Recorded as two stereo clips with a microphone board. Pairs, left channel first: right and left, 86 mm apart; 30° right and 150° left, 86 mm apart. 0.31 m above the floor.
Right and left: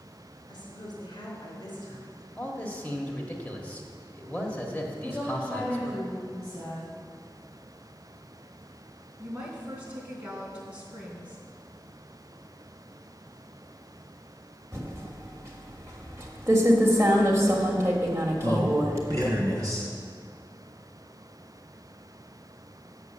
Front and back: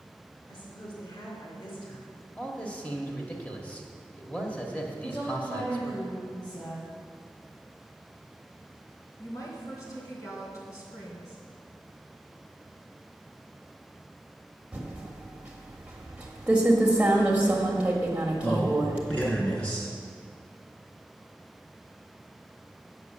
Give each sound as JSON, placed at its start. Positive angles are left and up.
{"t": 0.5, "sound": "a woman speaking", "azimuth_deg": -50, "distance_m": 4.5}
{"t": 2.4, "sound": "a man speaking", "azimuth_deg": -65, "distance_m": 1.3}
{"t": 5.0, "sound": "a woman speaking", "azimuth_deg": 0, "distance_m": 4.5}
{"t": 9.2, "sound": "a woman speaking", "azimuth_deg": 20, "distance_m": 3.0}
{"t": 14.7, "sound": "typing on a keyboard", "azimuth_deg": 90, "distance_m": 1.4}
{"t": 18.4, "sound": "a man speaking", "azimuth_deg": 45, "distance_m": 4.0}